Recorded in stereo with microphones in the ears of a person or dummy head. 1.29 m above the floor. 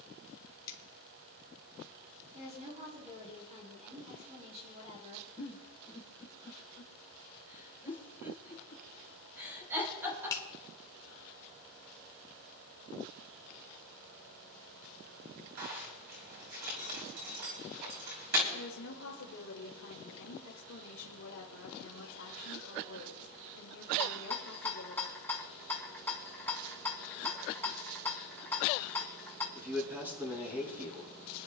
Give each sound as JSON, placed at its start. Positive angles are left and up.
{"t": 0.7, "sound": "a finger snap", "side_deg": 25, "distance_m": 2.0}
{"t": 2.3, "sound": "a woman speaking", "side_deg": -35, "distance_m": 3.5}
{"t": 5.4, "sound": "a giggle", "side_deg": -15, "distance_m": 4.0}
{"t": 10.3, "sound": "a finger snap", "side_deg": 20, "distance_m": 2.0}
{"t": 15.6, "sound": "a zipper", "side_deg": -50, "distance_m": 3.5}
{"t": 18.5, "sound": "a woman speaking", "side_deg": 75, "distance_m": 2.0}
{"t": 24.0, "sound": "a rattle", "side_deg": 10, "distance_m": 1.6}
{"t": 29.6, "sound": "a man speaking", "side_deg": -10, "distance_m": 6.5}